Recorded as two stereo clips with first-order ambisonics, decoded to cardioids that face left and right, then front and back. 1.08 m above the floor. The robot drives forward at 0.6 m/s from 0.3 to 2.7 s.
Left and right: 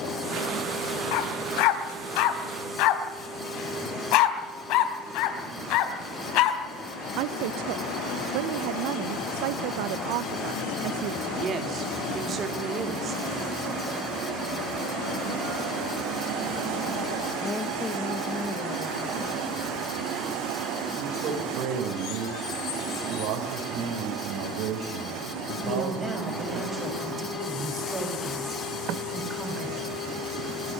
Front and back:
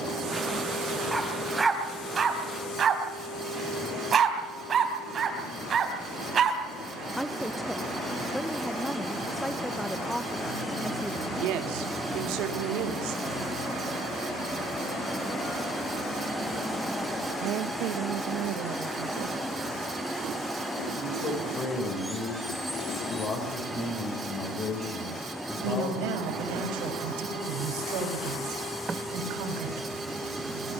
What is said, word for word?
I say took. When we had money, Cypher got it off of us. Yes, it certainly is. I'm so afraid of you. You are community migration. We know now the natural conditions, and conquer it.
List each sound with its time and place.
1.1 s a dog barking: 95° left, 2.5 m; by 6.6 s 115° left, 2.5 m
7.2 s a woman speaking: 90° right, 0.5 m
11.4 s a woman speaking: 155° right, 3 m
17.4 s a woman speaking: 160° left, 1.0 m
21.0 s a man speaking: 60° right, 5 m
25.6 s a woman speaking: 165° right, 6 m
28.9 s knocking: 105° right, 0.6 m